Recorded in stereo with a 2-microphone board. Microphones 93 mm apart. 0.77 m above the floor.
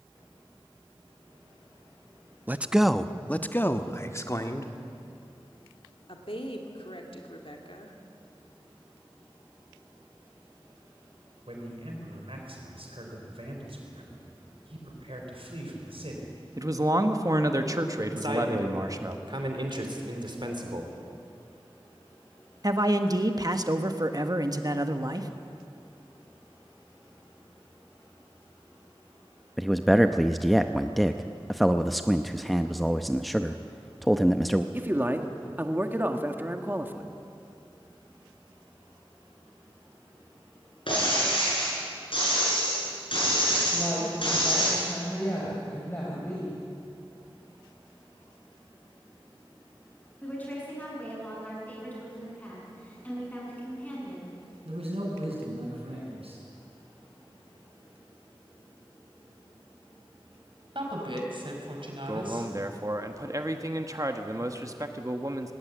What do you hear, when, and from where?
2.5 s a man speaking: 20° right (ahead or behind), 0.6 m; by 4.7 s 35° left (ahead or behind), 1.7 m
6.1 s a woman speaking: 70° left (ahead or behind), 2.5 m
11.5 s a man speaking: 75° right (ahead or behind), 4 m
16.6 s a man speaking: 35° right (ahead or behind), 1.3 m
18.2 s a man speaking: 55° right (ahead or behind), 3 m
22.6 s a man speaking: 40° right (ahead or behind), 1.2 m
29.6 s a man speaking: centre (ahead or behind), 0.6 m
34.7 s a man speaking: 20° right (ahead or behind), 1.4 m
40.9 s breaking glass: 60° left (ahead or behind), 7 m
43.7 s a woman speaking: 25° left (ahead or behind), 4 m
50.2 s a woman speaking: 20° left (ahead or behind), 8 m
54.6 s a man speaking: 85° right, 5.5 m
60.8 s a woman speaking: 60° right (ahead or behind), 4.5 m
62.1 s a man speaking: 35° right (ahead or behind), 1.1 m